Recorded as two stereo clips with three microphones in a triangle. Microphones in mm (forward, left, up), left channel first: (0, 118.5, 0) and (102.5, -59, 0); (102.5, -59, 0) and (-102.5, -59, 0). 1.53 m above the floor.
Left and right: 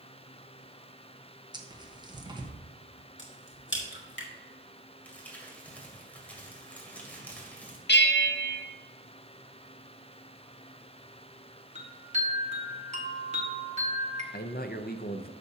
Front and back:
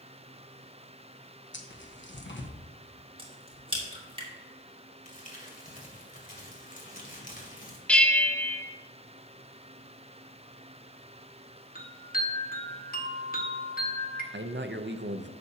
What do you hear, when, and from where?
1.5 s tearing paper: 10° left, 1.1 m
3.2 s a crack: 120° left, 2.0 m
5.0 s crumpling: 40° left, 2 m
7.9 s a bell: 85° left, 0.8 m
11.8 s a chime: 15° right, 1.4 m
14.3 s a man speaking: 155° left, 0.6 m